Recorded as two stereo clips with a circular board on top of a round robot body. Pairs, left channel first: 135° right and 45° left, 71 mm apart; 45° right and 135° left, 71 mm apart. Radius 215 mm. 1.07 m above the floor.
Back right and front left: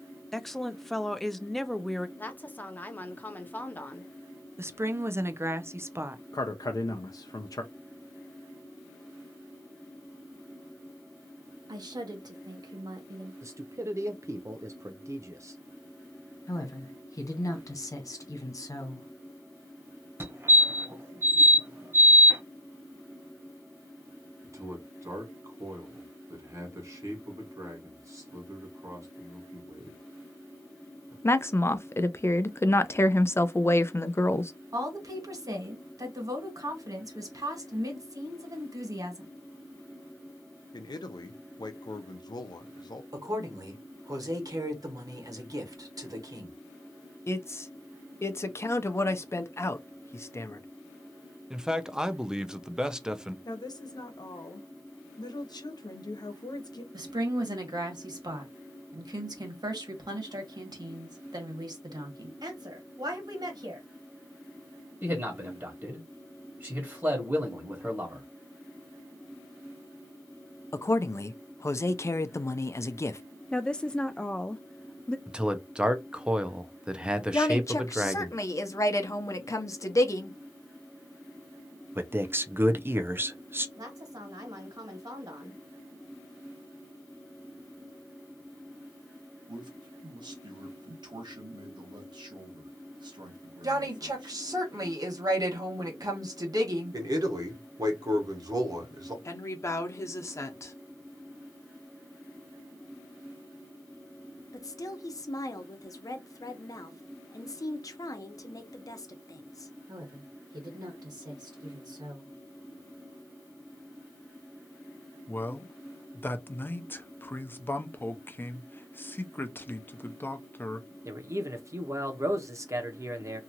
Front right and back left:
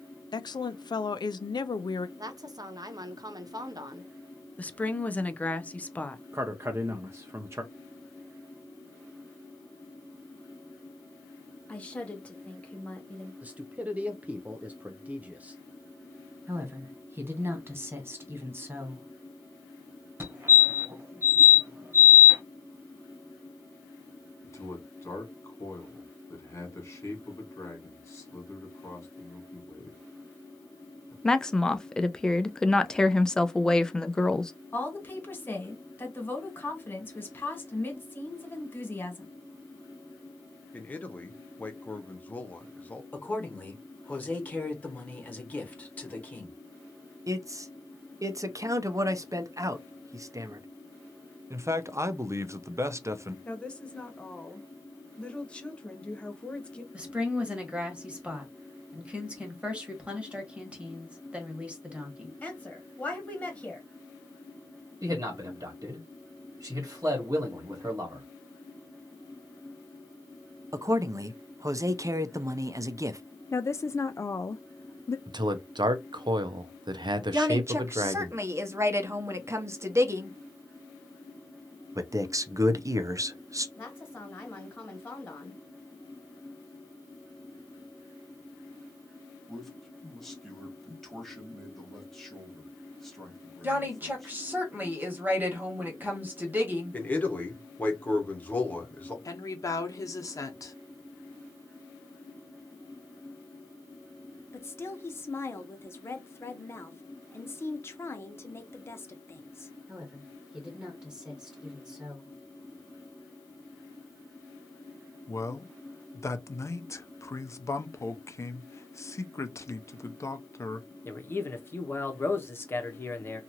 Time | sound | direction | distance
0.3 | a woman speaking | 50° right | 0.5 m
2.2 | a woman speaking | 160° left | 0.8 m
4.6 | a woman speaking | 15° left | 0.7 m
6.3 | a man speaking | 170° right | 0.5 m
11.7 | a woman speaking | 25° left | 0.9 m
13.4 | a man speaking | 70° left | 0.6 m
16.5 | a woman speaking | 170° right | 1.5 m
20.2 | a fire alarm | 85° left | 2 m
24.4 | a man speaking | 5° left | 1.5 m
31.2 | a woman speaking | 120° right | 0.7 m
34.7 | a woman speaking | 15° left | 1.6 m
40.7 | a man speaking | 115° right | 0.6 m
43.1 | a man speaking | 20° left | 1.5 m
47.3 | a man speaking | 175° left | 0.7 m
51.5 | a man speaking | 120° left | 0.7 m
53.5 | a woman speaking | 120° right | 1.0 m
56.9 | a woman speaking | 60° left | 1.4 m
62.4 | a woman speaking | 20° left | 1.5 m
65.0 | a man speaking | 95° left | 1.4 m
70.7 | a man speaking | 175° left | 0.5 m
73.5 | a woman speaking | 65° right | 0.5 m
75.3 | a man speaking | 120° left | 0.6 m
77.3 | a woman speaking | 175° right | 0.8 m
82.0 | a man speaking | 100° left | 0.7 m
83.8 | a woman speaking | 20° left | 1.5 m
89.5 | a man speaking | 40° left | 1.4 m
93.6 | a woman speaking | 70° left | 1.5 m
96.9 | a man speaking | 20° left | 1.3 m
99.2 | a woman speaking | 90° right | 0.9 m
104.5 | a woman speaking | 100° right | 0.9 m
109.9 | a woman speaking | 55° left | 1.3 m
115.3 | a man speaking | 80° right | 0.7 m
121.0 | a man speaking | 5° left | 1.0 m